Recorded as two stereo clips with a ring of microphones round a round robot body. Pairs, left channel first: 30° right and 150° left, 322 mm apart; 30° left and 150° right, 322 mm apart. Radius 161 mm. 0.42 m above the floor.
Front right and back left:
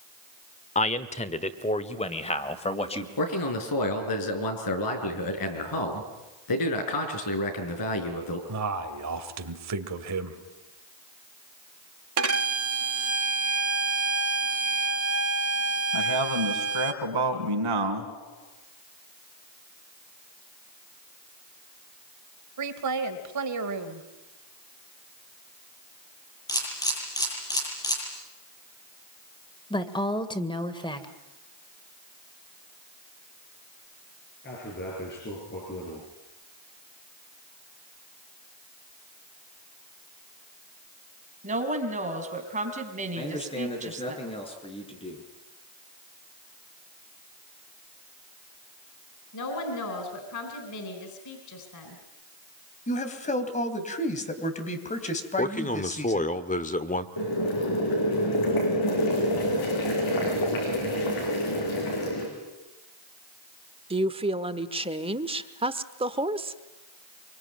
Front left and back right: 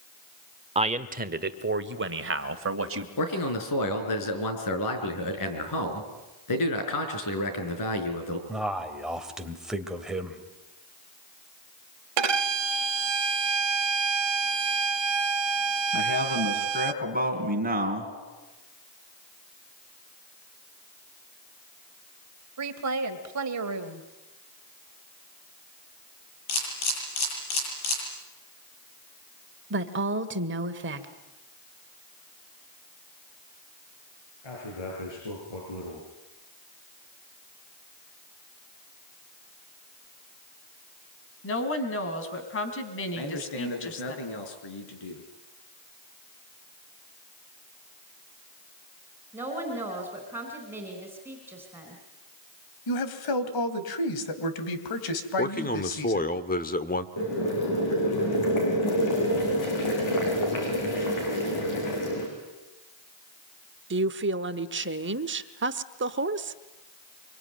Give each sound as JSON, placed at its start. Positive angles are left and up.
{"t": 0.8, "sound": "a man speaking", "azimuth_deg": -90, "distance_m": 1.0}
{"t": 3.2, "sound": "a man speaking", "azimuth_deg": 0, "distance_m": 5.0}
{"t": 8.5, "sound": "a man speaking", "azimuth_deg": 120, "distance_m": 2.5}
{"t": 12.2, "sound": "a violin", "azimuth_deg": -160, "distance_m": 1.0}
{"t": 15.9, "sound": "a man speaking", "azimuth_deg": 145, "distance_m": 4.5}
{"t": 22.6, "sound": "a woman speaking", "azimuth_deg": 175, "distance_m": 2.5}
{"t": 26.5, "sound": "a camera shutter", "azimuth_deg": 50, "distance_m": 9.5}
{"t": 29.7, "sound": "a woman speaking", "azimuth_deg": -105, "distance_m": 1.9}
{"t": 34.4, "sound": "a man speaking", "azimuth_deg": 30, "distance_m": 7.0}
{"t": 41.4, "sound": "a woman speaking", "azimuth_deg": 80, "distance_m": 3.5}
{"t": 43.2, "sound": "a man speaking", "azimuth_deg": 45, "distance_m": 6.0}
{"t": 49.3, "sound": "a woman speaking", "azimuth_deg": -65, "distance_m": 4.0}
{"t": 52.9, "sound": "a man speaking", "azimuth_deg": 40, "distance_m": 3.0}
{"t": 55.4, "sound": "a man speaking", "azimuth_deg": 5, "distance_m": 1.1}
{"t": 57.2, "sound": "boiling", "azimuth_deg": -5, "distance_m": 7.0}
{"t": 63.9, "sound": "a woman speaking", "azimuth_deg": -150, "distance_m": 1.0}